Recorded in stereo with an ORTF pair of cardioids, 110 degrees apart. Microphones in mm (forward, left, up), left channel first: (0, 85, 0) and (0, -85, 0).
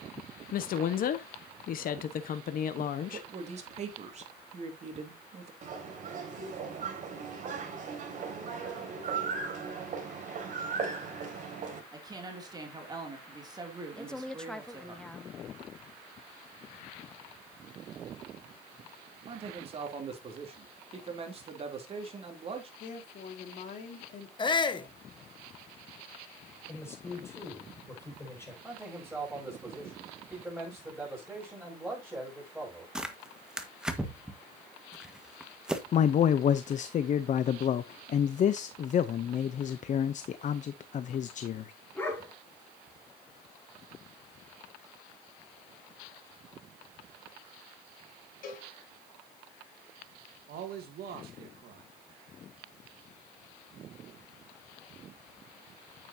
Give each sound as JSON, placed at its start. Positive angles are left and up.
{"t": 0.5, "sound": "a woman speaking", "azimuth_deg": 55, "distance_m": 1.2}
{"t": 3.1, "sound": "a woman speaking", "azimuth_deg": -40, "distance_m": 3.0}
{"t": 5.6, "sound": "a bird", "azimuth_deg": -50, "distance_m": 3.5}
{"t": 11.9, "sound": "a woman speaking", "azimuth_deg": -25, "distance_m": 3.0}
{"t": 14.0, "sound": "a woman speaking", "azimuth_deg": 5, "distance_m": 1.2}
{"t": 19.3, "sound": "a man speaking", "azimuth_deg": -35, "distance_m": 3.0}
{"t": 22.8, "sound": "a woman speaking", "azimuth_deg": 50, "distance_m": 3.5}
{"t": 24.4, "sound": "a shout", "azimuth_deg": 30, "distance_m": 1.5}
{"t": 26.7, "sound": "a man speaking", "azimuth_deg": 15, "distance_m": 6.5}
{"t": 28.6, "sound": "a man speaking", "azimuth_deg": -5, "distance_m": 7.5}
{"t": 33.0, "sound": "tearing paper", "azimuth_deg": -5, "distance_m": 1.6}
{"t": 35.9, "sound": "a man speaking", "azimuth_deg": 45, "distance_m": 0.7}
{"t": 42.0, "sound": "a dog barking", "azimuth_deg": 15, "distance_m": 5.0}
{"t": 48.4, "sound": "a cowbell", "azimuth_deg": 55, "distance_m": 5.0}
{"t": 50.5, "sound": "a man speaking", "azimuth_deg": -65, "distance_m": 2.5}